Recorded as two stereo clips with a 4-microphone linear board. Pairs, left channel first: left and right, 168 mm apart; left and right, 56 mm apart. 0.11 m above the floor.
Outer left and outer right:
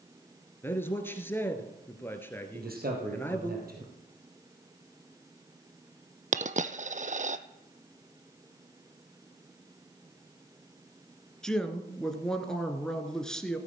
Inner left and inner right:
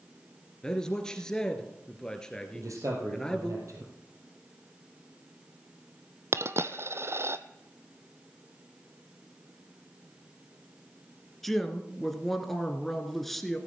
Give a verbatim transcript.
That is what she said, replied Shaggy. Discovery and I believe too. Jim, with one arm around Lucille,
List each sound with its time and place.
0.6 s a man speaking: 15° left (ahead or behind), 2.0 m
2.5 s a man speaking: 65° right (ahead or behind), 3 m
6.3 s a dropped coin: 50° right (ahead or behind), 0.7 m
11.4 s a woman speaking: 5° left (ahead or behind), 1.6 m